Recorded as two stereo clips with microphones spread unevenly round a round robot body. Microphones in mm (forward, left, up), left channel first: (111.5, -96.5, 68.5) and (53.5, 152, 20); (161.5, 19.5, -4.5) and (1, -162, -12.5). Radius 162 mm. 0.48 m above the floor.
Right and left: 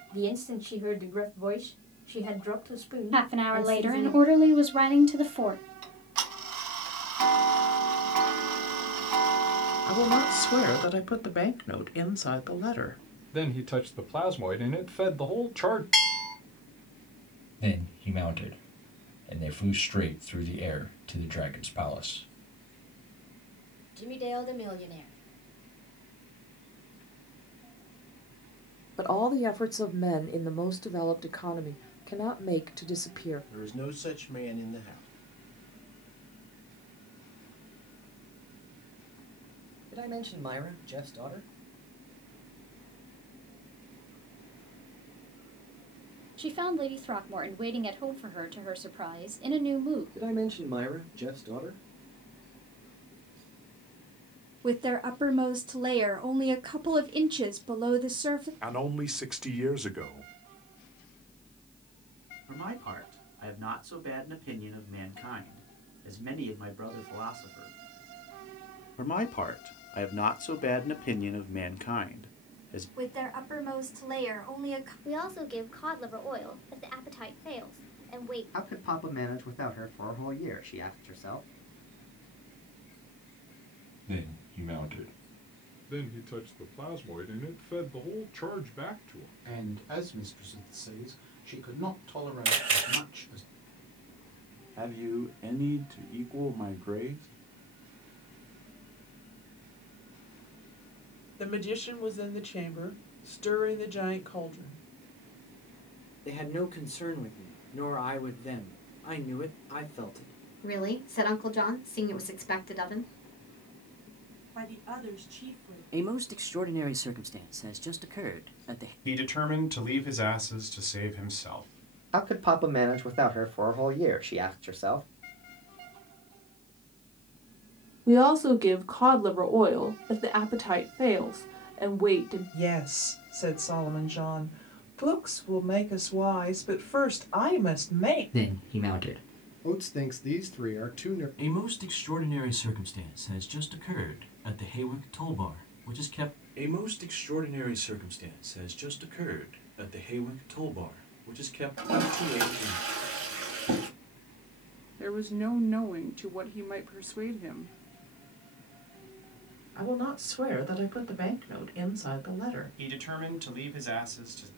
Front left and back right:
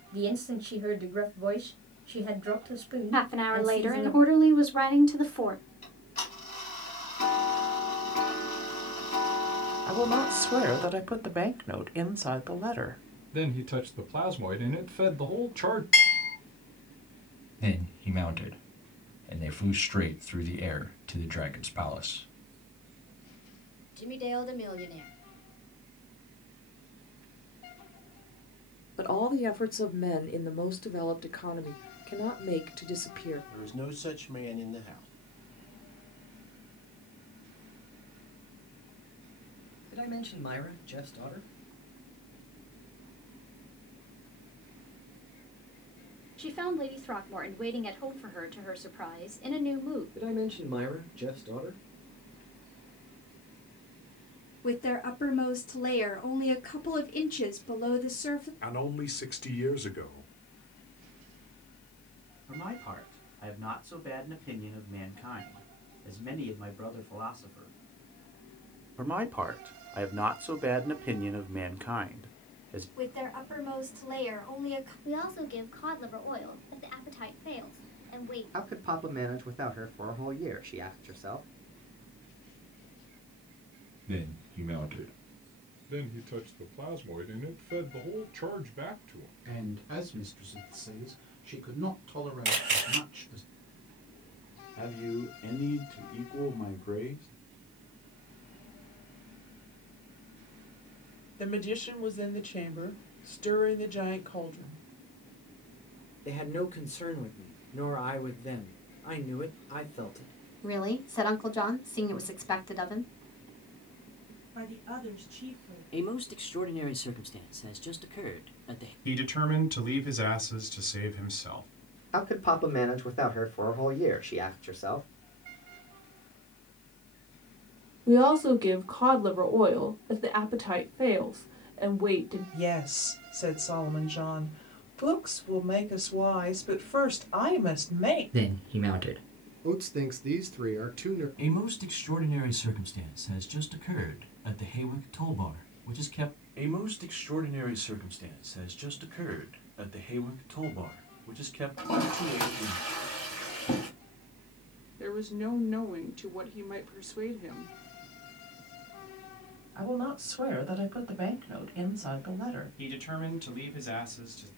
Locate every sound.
0.1 s a woman speaking: 175° left, 1.6 m
3.1 s a woman speaking: 115° left, 1.3 m
5.8 s ticking: 120° left, 1.1 m
9.9 s a woman speaking: 60° right, 1.0 m
13.3 s a man speaking: straight behind, 1.0 m
15.9 s a bell: 10° left, 1.3 m
17.6 s a man speaking: 5° right, 4 m
24.0 s a woman speaking: 10° right, 2.5 m
29.0 s a woman speaking: 5° left, 1.0 m
33.5 s a man speaking: 10° right, 3 m
39.9 s a man speaking: 35° left, 1.9 m
46.4 s a woman speaking: 135° left, 0.8 m
50.1 s a man speaking: 145° left, 1.0 m
54.6 s a woman speaking: 70° left, 0.8 m
58.6 s a man speaking: 30° left, 1.4 m
62.5 s a man speaking: 125° left, 2 m
69.0 s a man speaking: 70° right, 0.7 m
73.0 s a woman speaking: 145° left, 3.5 m
75.0 s a woman speaking: 15° left, 2 m
78.5 s a man speaking: 75° right, 1.0 m
84.1 s a man speaking: 165° left, 1.9 m
85.9 s a man speaking: 175° right, 1.5 m
89.5 s a man speaking: 165° left, 2.0 m
92.5 s a camera shutter: 165° left, 3 m
94.8 s a man speaking: 55° left, 1.1 m
101.4 s a woman speaking: 10° right, 2 m
106.2 s a man speaking: 10° right, 1.2 m
110.6 s a woman speaking: 25° right, 2.5 m
114.5 s a woman speaking: 160° left, 3 m
115.9 s a man speaking: 85° left, 0.8 m
119.0 s a man speaking: straight ahead, 4 m
122.1 s a man speaking: 90° left, 1.4 m
128.1 s a woman speaking: 160° left, 0.9 m
132.5 s a woman speaking: 10° right, 2.5 m
138.3 s a man speaking: 160° right, 1.1 m
139.6 s a man speaking: 140° right, 0.9 m
141.4 s a man speaking: straight ahead, 4 m
146.6 s a man speaking: 145° left, 1.8 m
151.8 s a toilet flushing: 125° left, 2.5 m
155.0 s a woman speaking: 135° left, 0.8 m
159.8 s a woman speaking: 145° left, 3 m
162.8 s a man speaking: 115° left, 2 m